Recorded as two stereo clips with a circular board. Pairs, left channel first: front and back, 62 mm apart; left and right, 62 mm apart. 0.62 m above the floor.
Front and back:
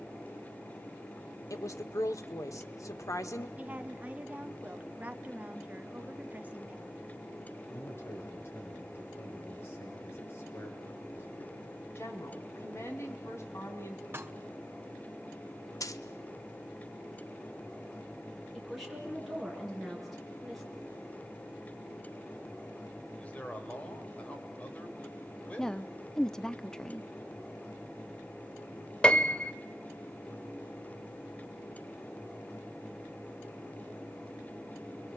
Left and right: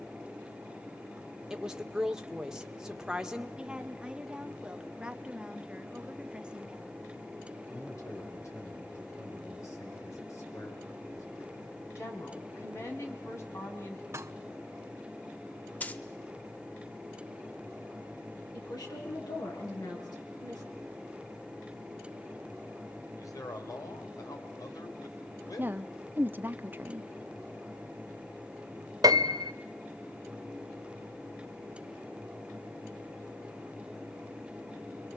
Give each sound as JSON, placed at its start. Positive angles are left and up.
{"t": 1.5, "sound": "a woman speaking", "azimuth_deg": -10, "distance_m": 1.6}
{"t": 3.6, "sound": "a woman speaking", "azimuth_deg": -150, "distance_m": 0.9}
{"t": 7.7, "sound": "a man speaking", "azimuth_deg": 50, "distance_m": 7.5}
{"t": 11.9, "sound": "a woman speaking", "azimuth_deg": 45, "distance_m": 5.0}
{"t": 14.1, "sound": "dishes clattering", "azimuth_deg": -130, "distance_m": 1.1}
{"t": 15.8, "sound": "a dropped coin", "azimuth_deg": 25, "distance_m": 1.0}
{"t": 18.5, "sound": "a woman speaking", "azimuth_deg": 90, "distance_m": 8.0}
{"t": 23.2, "sound": "a man speaking", "azimuth_deg": 70, "distance_m": 3.0}
{"t": 25.6, "sound": "a woman speaking", "azimuth_deg": -75, "distance_m": 0.8}
{"t": 29.0, "sound": "a piano", "azimuth_deg": -75, "distance_m": 0.8}